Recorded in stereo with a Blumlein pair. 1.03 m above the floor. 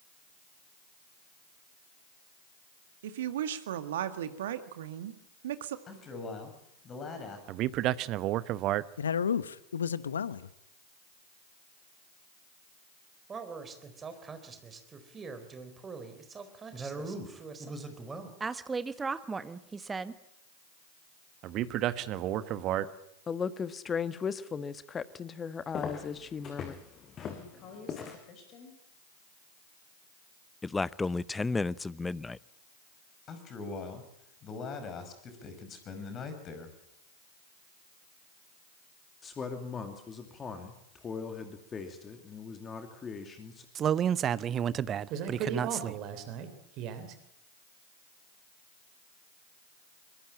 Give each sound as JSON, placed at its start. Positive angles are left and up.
{"t": 3.0, "sound": "a woman speaking", "azimuth_deg": -60, "distance_m": 1.8}
{"t": 5.9, "sound": "a man speaking", "azimuth_deg": 25, "distance_m": 7.5}
{"t": 7.5, "sound": "a man speaking", "azimuth_deg": -35, "distance_m": 0.8}
{"t": 9.0, "sound": "a man speaking", "azimuth_deg": 70, "distance_m": 1.1}
{"t": 13.3, "sound": "a man speaking", "azimuth_deg": -20, "distance_m": 4.0}
{"t": 16.7, "sound": "a man speaking", "azimuth_deg": -15, "distance_m": 5.0}
{"t": 18.4, "sound": "a woman speaking", "azimuth_deg": -15, "distance_m": 1.4}
{"t": 21.4, "sound": "a man speaking", "azimuth_deg": -35, "distance_m": 1.4}
{"t": 23.3, "sound": "a woman speaking", "azimuth_deg": 20, "distance_m": 1.3}
{"t": 25.7, "sound": "footsteps", "azimuth_deg": 25, "distance_m": 4.0}
{"t": 27.3, "sound": "a woman speaking", "azimuth_deg": 35, "distance_m": 5.5}
{"t": 30.6, "sound": "a man speaking", "azimuth_deg": 10, "distance_m": 0.6}
{"t": 33.3, "sound": "a man speaking", "azimuth_deg": 30, "distance_m": 5.5}
{"t": 39.2, "sound": "a man speaking", "azimuth_deg": 20, "distance_m": 2.5}
{"t": 43.8, "sound": "a man speaking", "azimuth_deg": -25, "distance_m": 0.8}
{"t": 45.1, "sound": "a man speaking", "azimuth_deg": -40, "distance_m": 3.5}